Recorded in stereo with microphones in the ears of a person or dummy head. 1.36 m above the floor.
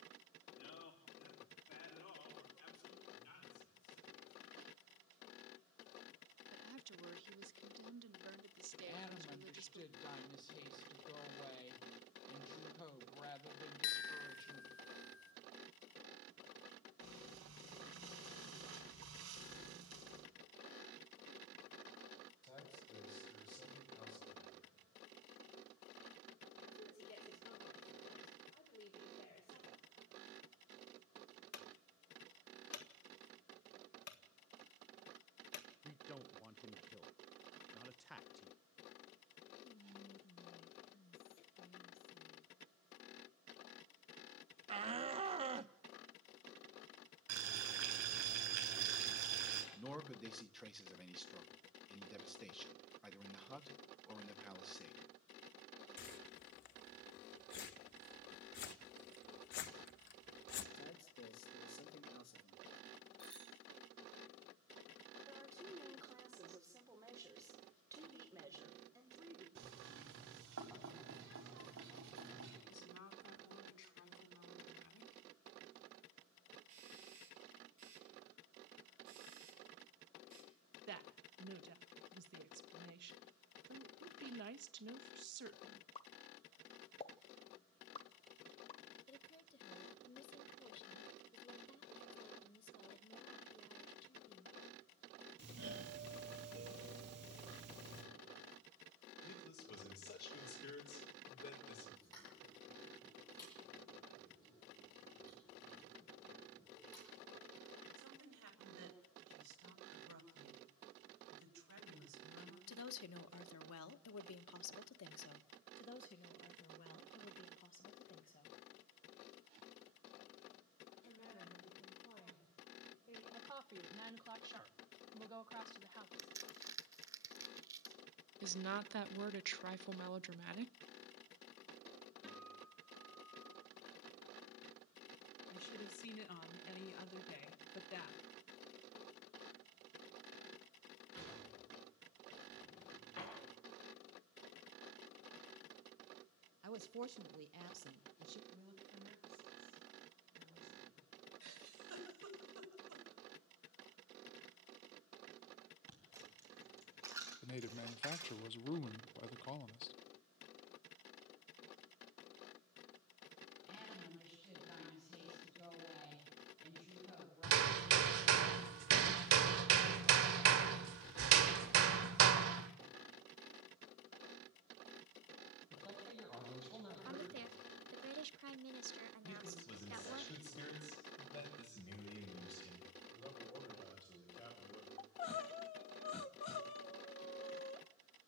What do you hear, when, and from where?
0.5 s a man speaking: 75° left (ahead or behind), 2.5 m; by 4.6 s 80° left, 6.5 m
6.5 s a woman speaking: 70° right (ahead or behind), 0.8 m
8.8 s a woman speaking: 25° left (ahead or behind), 2 m
13.8 s a chime: 70° left (ahead or behind), 2.5 m
17.0 s breathing: 80° right, 7 m
22.4 s a man speaking: 25° left (ahead or behind), 10 m
26.7 s a woman speaking: 45° left (ahead or behind), 5 m
31.5 s a clunk: 55° left (ahead or behind), 1.7 m
35.8 s a man speaking: centre (ahead or behind), 0.6 m
39.6 s whispering: 40° left (ahead or behind), 0.7 m
44.7 s a shout: 25° right (ahead or behind), 0.7 m
47.3 s boiling: 80° right, 6 m
49.7 s a man speaking: centre (ahead or behind), 1.5 m
56.0 s a whoosh: 50° left (ahead or behind), 1.3 m
60.8 s a man speaking: 65° left (ahead or behind), 2.5 m
63.2 s a bicycle bell: 5° left (ahead or behind), 7 m
65.2 s a woman speaking: 15° right (ahead or behind), 4.5 m
69.5 s knocking: 65° right (ahead or behind), 7 m
72.7 s a woman speaking: 80° left, 4.5 m
76.7 s a doorbell: 40° right (ahead or behind), 8 m
80.9 s a woman speaking: 55° right (ahead or behind), 1.5 m
86.0 s a pop: 25° left (ahead or behind), 0.9 m
89.1 s a woman speaking: 25° left (ahead or behind), 0.9 m
95.4 s a doorbell: 50° right (ahead or behind), 2.5 m
99.2 s a man speaking: 50° left (ahead or behind), 4.5 m
102.0 s a pop: 20° left (ahead or behind), 9 m
108.0 s a woman speaking: 70° right (ahead or behind), 7 m
112.7 s a woman speaking: 80° left, 1.3 m
115.8 s a woman speaking: 40° left (ahead or behind), 2.5 m
121.0 s a woman speaking: 40° left (ahead or behind), 5.5 m
123.3 s a woman speaking: 20° right (ahead or behind), 1.4 m
126.2 s a crack: 20° right (ahead or behind), 0.7 m
128.4 s a woman speaking: 60° right (ahead or behind), 0.6 m
132.2 s a guitar: centre (ahead or behind), 3 m
135.5 s a woman speaking: 50° left (ahead or behind), 1.6 m
141.2 s a drawer: 30° left (ahead or behind), 9 m
146.6 s a woman speaking: 85° right, 0.7 m
148.5 s a woman speaking: 25° right (ahead or behind), 9.5 m
151.4 s a giggle: 80° right, 6 m
155.9 s a dropped coin: 10° right (ahead or behind), 3.5 m
157.4 s a man speaking: 35° left (ahead or behind), 0.6 m
163.7 s a woman speaking: centre (ahead or behind), 10 m
167.4 s hammering: 70° right (ahead or behind), 2 m
175.7 s a man speaking: 5° left (ahead or behind), 9 m
177.1 s a woman speaking: 80° right, 0.8 m
179.2 s a man speaking: 35° left (ahead or behind), 5.5 m
183.1 s a man speaking: 25° left (ahead or behind), 7 m
185.0 s crying: 25° left (ahead or behind), 0.8 m